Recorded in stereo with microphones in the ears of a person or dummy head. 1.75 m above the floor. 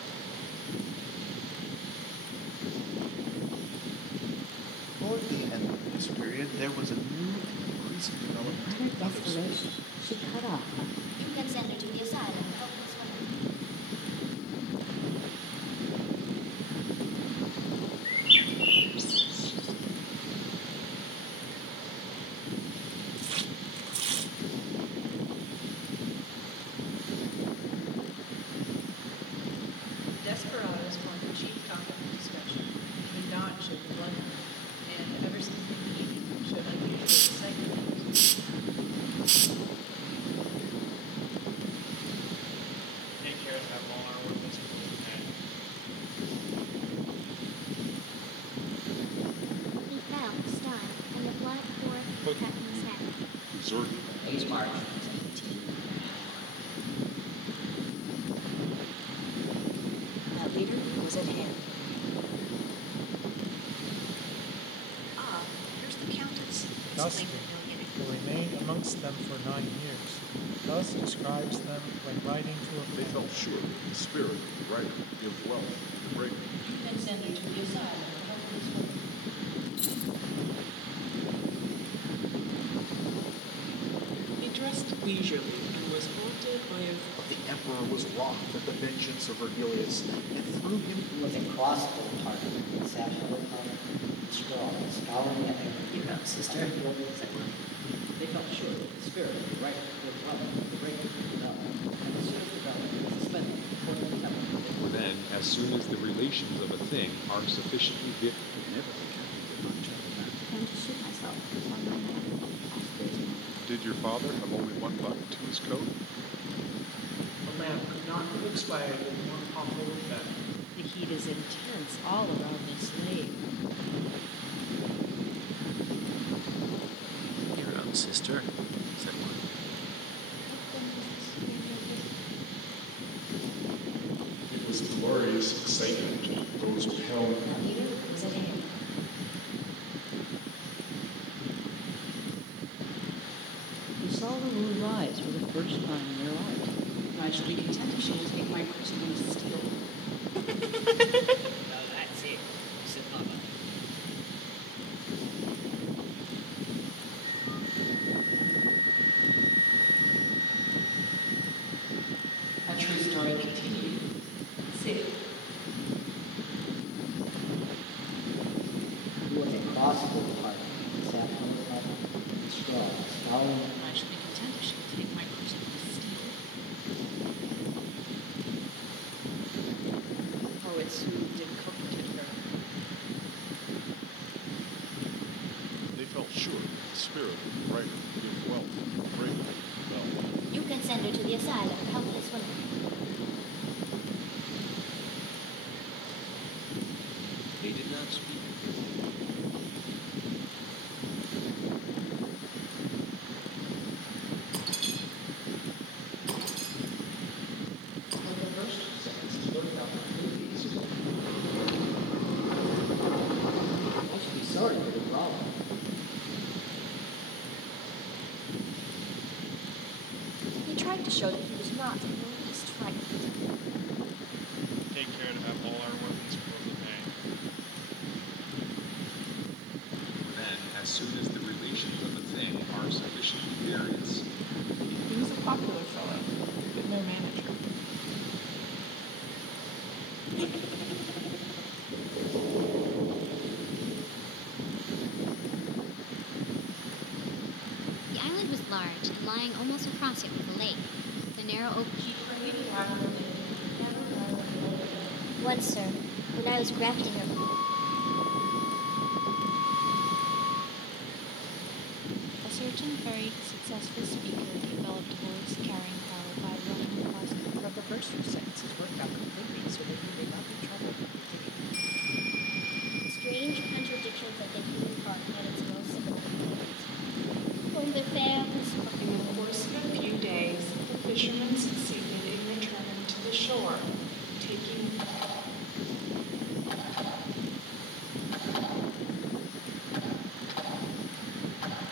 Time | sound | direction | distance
5.0 | a man speaking | 30° left (ahead or behind) | 1.8 m
8.4 | a woman speaking | 15° left (ahead or behind) | 1.4 m
11.2 | a woman speaking | 85° left | 4.5 m
18.1 | a bird | 30° left (ahead or behind) | 0.6 m
23.2 | tearing paper | 25° right (ahead or behind) | 0.6 m
30.2 | a woman speaking | 65° left (ahead or behind) | 6 m
37.1 | a hiss | 75° right (ahead or behind) | 0.9 m
43.2 | a man speaking | 50° left (ahead or behind) | 4 m
49.9 | a woman speaking | 55° right (ahead or behind) | 0.8 m
52.2 | a man speaking | 35° right (ahead or behind) | 1.4 m
54.1 | a man speaking | 30° left (ahead or behind) | 9 m
60.4 | a woman speaking | 50° left (ahead or behind) | 2 m
65.2 | a woman speaking | 55° right (ahead or behind) | 2 m
66.8 | a man speaking | 20° right (ahead or behind) | 1.0 m
73.0 | a man speaking | 65° left (ahead or behind) | 1.2 m
76.6 | a woman speaking | 45° right (ahead or behind) | 7.5 m
79.8 | keys jangling | 60° left (ahead or behind) | 4 m
84.4 | a woman speaking | 55° right (ahead or behind) | 1.7 m
87.2 | a man speaking | 20° left (ahead or behind) | 2.5 m
91.1 | a man speaking | 10° left (ahead or behind) | 6.5 m
95.9 | a man speaking | 10° left (ahead or behind) | 5.5 m
98.2 | a man speaking | 45° right (ahead or behind) | 2.5 m
104.8 | a man speaking | 45° left (ahead or behind) | 0.5 m
108.4 | a man speaking | 75° right (ahead or behind) | 0.6 m
110.4 | a woman speaking | 20° left (ahead or behind) | 2.5 m
113.5 | a man speaking | 5° right (ahead or behind) | 0.7 m
117.5 | a woman speaking | 5° right (ahead or behind) | 7 m
120.8 | a woman speaking | 35° left (ahead or behind) | 1.4 m
127.6 | a man speaking | 65° right (ahead or behind) | 0.6 m
130.5 | a woman speaking | 45° left (ahead or behind) | 1.7 m
134.5 | a man speaking | 45° left (ahead or behind) | 9.5 m
137.4 | a woman speaking | 40° left (ahead or behind) | 6.5 m
144.0 | a woman speaking | centre (ahead or behind) | 1.3 m
147.1 | a woman speaking | 20° left (ahead or behind) | 6 m
150.3 | laughter | centre (ahead or behind) | 1.4 m
151.7 | a man speaking | 45° right (ahead or behind) | 2.5 m
157.2 | a flute | 25° left (ahead or behind) | 1.6 m
162.7 | a woman speaking | 10° left (ahead or behind) | 9.5 m
169.3 | a man speaking | 60° left (ahead or behind) | 2.5 m
173.8 | a woman speaking | 65° right (ahead or behind) | 2.5 m
180.6 | a woman speaking | 45° right (ahead or behind) | 1.5 m
186.0 | a man speaking | 70° right (ahead or behind) | 0.5 m
190.5 | a woman speaking | 10° right (ahead or behind) | 3 m
197.6 | a man speaking | 55° left (ahead or behind) | 2 m
204.5 | breaking glass | centre (ahead or behind) | 5 m
208.2 | a man speaking | 35° left (ahead or behind) | 7 m
211.1 | snoring | 80° left | 4 m
214.1 | a man speaking | 45° left (ahead or behind) | 2.0 m
220.7 | a woman speaking | 15° right (ahead or behind) | 1.5 m
224.9 | a man speaking | 50° right (ahead or behind) | 1.1 m
230.2 | a man speaking | 25° left (ahead or behind) | 2 m
235.1 | a woman speaking | 20° right (ahead or behind) | 2.5 m
240.3 | cutlery clinking | 35° left (ahead or behind) | 1.8 m
241.9 | knocking | 35° right (ahead or behind) | 4.5 m
248.1 | a woman speaking | 70° left (ahead or behind) | 0.7 m
252.0 | a woman speaking | 60° left (ahead or behind) | 9 m
255.4 | a woman speaking | 15° left (ahead or behind) | 1.4 m
257.4 | a flute | 60° left (ahead or behind) | 2.5 m
262.4 | a woman speaking | 25° right (ahead or behind) | 0.6 m
267.6 | a man speaking | 45° left (ahead or behind) | 1.1 m
271.7 | a bell | 55° left (ahead or behind) | 7 m
273.1 | a woman speaking | 30° left (ahead or behind) | 1.5 m
279.0 | a woman speaking | 45° right (ahead or behind) | 5.5 m
285.0 | an alarm clock | 35° left (ahead or behind) | 9.5 m